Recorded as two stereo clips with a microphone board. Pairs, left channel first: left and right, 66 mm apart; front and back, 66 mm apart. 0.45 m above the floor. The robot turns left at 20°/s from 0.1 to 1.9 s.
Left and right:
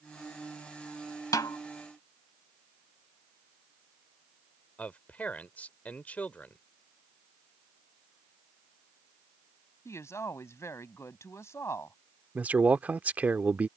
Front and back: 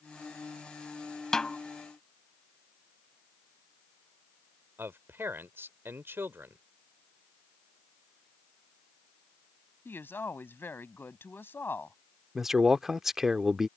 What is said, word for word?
Of parents and children. He is always very good to us all. Mister Walcott's care will be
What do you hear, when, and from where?
1.3 s a snare drum: 80° left; by 1.6 s 75° left
4.8 s a man speaking: 145° left
9.8 s a woman speaking: 55° left
12.3 s a man speaking: 105° right